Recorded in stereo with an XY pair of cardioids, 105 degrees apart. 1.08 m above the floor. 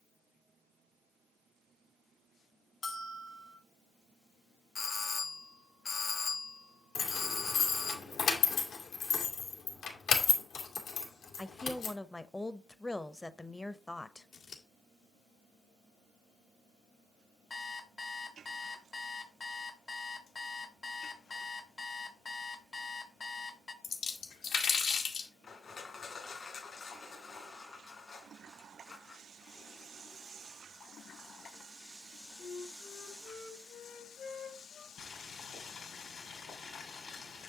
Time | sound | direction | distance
2.8 | a bell | 45° left | 2 m
4.8 | a doorbell | 35° left | 2 m
7.0 | keys jangling | 70° left | 2.5 m
11.4 | a woman speaking | 15° left | 0.7 m
14.3 | scissors | 70° left | 1.7 m
17.5 | an alarm clock | 25° left | 0.9 m
23.8 | a splash | 65° left | 1.7 m
25.4 | crushing | 45° left | 2.5 m
32.4 | a flute | 70° left | 2.5 m
35.0 | boiling | 65° left | 3 m